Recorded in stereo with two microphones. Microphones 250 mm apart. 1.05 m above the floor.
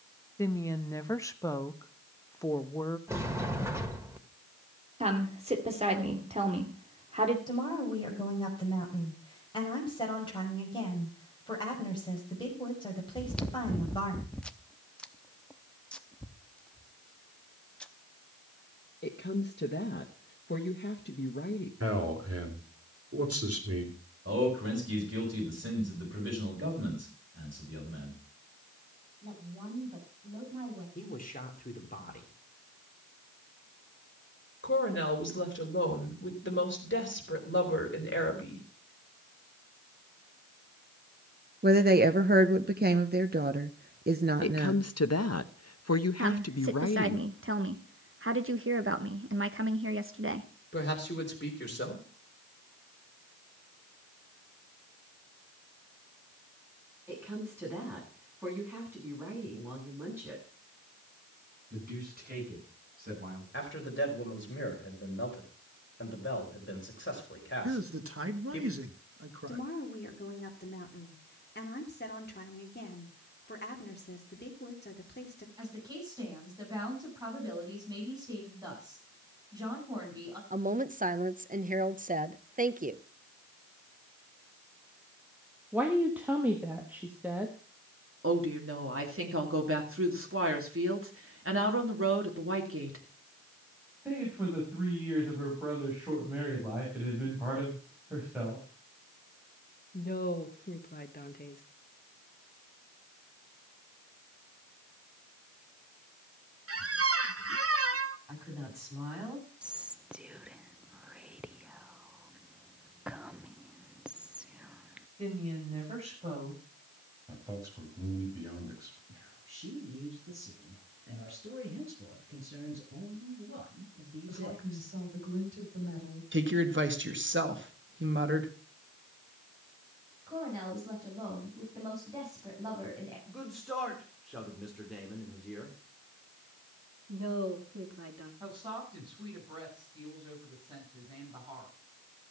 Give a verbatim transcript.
Simeon never spoke for work. Come, sit beside me. Tell me, how did Tomorrow we are going up the mountain, and I'm set on trying again, for Abner says the big woods are the place to find my barn. It comes to that, for you have to be right. How and what's this mean? Oh, Kerensky is guilty of the sins of the provisional government, answered the other man. Let one but float my way. He was shot through the body. Coronel was left alone with the most desperate lover in Araby. Whether they ever heard what became of their daughter is not known. It comes to that, for you have Come, to be sit right. Sit beside me. Tell me, how did you hear about me and my coming here yesterday? Perhaps you would speak yourself. It comes to that, for you have to be writing while you munch it. The deuce take it, said Wilde. After the dead woman's mirror had been melted, and the bell had been successfully cast. Is the tide rising? I cried. Tomorrow we are going up the mountain, and I'm set on trying again, for Abner says the big woods are the place to... As the case stands, the bounds of probabilities may be stated thus. John Hornby... A moment's silence, and Harold said, "Thank you." "Why do you tell me that?" she said. "Oh, do you know, I think I'll go back through the Squire's fields and out on the road at the White Gate." Save for the three years of her brother's short married life, it had been part of herself. "No," replied Dantes. I could not smile. Student radio coming soon. Simeon never spoke. My thoughts were gloomy beyond expression. She leaves the scene, and our story henceforth concerns only one of these eggs. I saw the glint of the metal. "Take your advice to yourself," he muttered. Coronel was left alone with the most desperate lover in it. "Good start," shouted Mister Damon in his ear. "No," replied Don. How soft and sweet a breath steals over the senses and the heart.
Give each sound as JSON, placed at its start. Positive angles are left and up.
{"t": 0.4, "sound": "a woman speaking", "side_deg": 10, "distance_m": 0.9}
{"t": 3.1, "sound": "a sliding door", "side_deg": -10, "distance_m": 1.4}
{"t": 5.0, "sound": "a woman speaking", "side_deg": -25, "distance_m": 2.5}
{"t": 7.5, "sound": "a woman speaking", "side_deg": 20, "distance_m": 5.5}
{"t": 13.2, "sound": "chewing", "side_deg": 5, "distance_m": 0.7}
{"t": 19.0, "sound": "a woman speaking", "side_deg": 45, "distance_m": 1.1}
{"t": 21.8, "sound": "a man speaking", "side_deg": -65, "distance_m": 3.5}
{"t": 24.2, "sound": "a man speaking", "side_deg": -50, "distance_m": 5.0}
{"t": 29.2, "sound": "a woman speaking", "side_deg": -25, "distance_m": 8.0}
{"t": 30.9, "sound": "a man speaking", "side_deg": 35, "distance_m": 3.0}
{"t": 34.6, "sound": "a woman speaking", "side_deg": 50, "distance_m": 3.5}
{"t": 41.6, "sound": "a woman speaking", "side_deg": -40, "distance_m": 0.7}
{"t": 44.4, "sound": "a woman speaking", "side_deg": 80, "distance_m": 0.8}
{"t": 46.2, "sound": "a woman speaking", "side_deg": -55, "distance_m": 1.1}
{"t": 50.7, "sound": "a man speaking", "side_deg": 45, "distance_m": 4.0}
{"t": 57.1, "sound": "a woman speaking", "side_deg": -10, "distance_m": 9.0}
{"t": 61.7, "sound": "a man speaking", "side_deg": -35, "distance_m": 9.0}
{"t": 63.5, "sound": "a man speaking", "side_deg": 50, "distance_m": 4.5}
{"t": 67.6, "sound": "a man speaking", "side_deg": -60, "distance_m": 1.5}
{"t": 69.5, "sound": "a woman speaking", "side_deg": 40, "distance_m": 3.0}
{"t": 75.6, "sound": "a woman speaking", "side_deg": -15, "distance_m": 8.0}
{"t": 80.5, "sound": "a woman speaking", "side_deg": -35, "distance_m": 0.8}
{"t": 85.7, "sound": "a woman speaking", "side_deg": -5, "distance_m": 1.6}
{"t": 88.2, "sound": "a woman speaking", "side_deg": -60, "distance_m": 2.5}
{"t": 94.0, "sound": "a man speaking", "side_deg": -5, "distance_m": 6.0}
{"t": 99.9, "sound": "a woman speaking", "side_deg": 40, "distance_m": 1.4}
{"t": 106.7, "sound": "a squeak", "side_deg": -65, "distance_m": 0.7}
{"t": 108.3, "sound": "a woman speaking", "side_deg": -10, "distance_m": 9.5}
{"t": 109.6, "sound": "whispering", "side_deg": -5, "distance_m": 0.7}
{"t": 115.2, "sound": "a woman speaking", "side_deg": -25, "distance_m": 7.5}
{"t": 117.3, "sound": "a man speaking", "side_deg": -15, "distance_m": 7.5}
{"t": 119.1, "sound": "a man speaking", "side_deg": -55, "distance_m": 9.0}
{"t": 124.3, "sound": "a woman speaking", "side_deg": -55, "distance_m": 5.5}
{"t": 126.3, "sound": "a woman speaking", "side_deg": -50, "distance_m": 1.6}
{"t": 130.3, "sound": "a woman speaking", "side_deg": -15, "distance_m": 6.5}
{"t": 133.3, "sound": "a man speaking", "side_deg": 0, "distance_m": 3.5}
{"t": 137.1, "sound": "a woman speaking", "side_deg": -75, "distance_m": 2.5}
{"t": 138.4, "sound": "a woman speaking", "side_deg": -20, "distance_m": 7.5}